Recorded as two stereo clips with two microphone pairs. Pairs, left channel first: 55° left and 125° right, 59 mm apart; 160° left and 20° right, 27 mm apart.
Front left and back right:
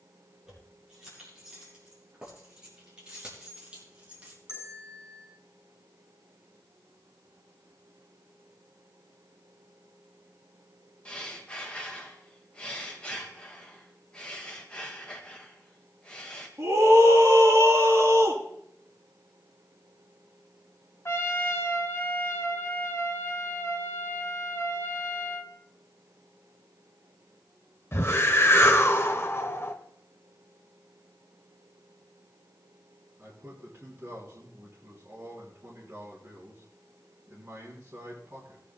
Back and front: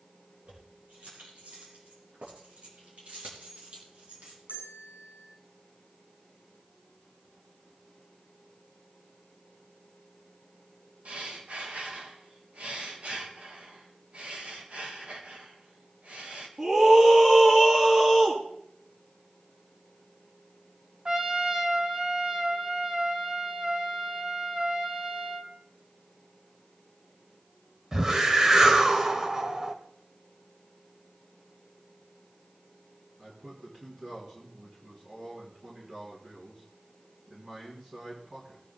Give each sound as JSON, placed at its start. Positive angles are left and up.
{"t": 0.5, "sound": "keys jangling", "azimuth_deg": -45, "distance_m": 7.5}
{"t": 4.5, "sound": "a bell", "azimuth_deg": 5, "distance_m": 7.5}
{"t": 11.1, "sound": "breathing", "azimuth_deg": -15, "distance_m": 2.0}
{"t": 16.6, "sound": "a scream", "azimuth_deg": -85, "distance_m": 7.5}
{"t": 21.1, "sound": "a trumpet", "azimuth_deg": 35, "distance_m": 0.9}
{"t": 27.9, "sound": "a whoosh", "azimuth_deg": 40, "distance_m": 1.2}
{"t": 33.2, "sound": "a man speaking", "azimuth_deg": -80, "distance_m": 3.5}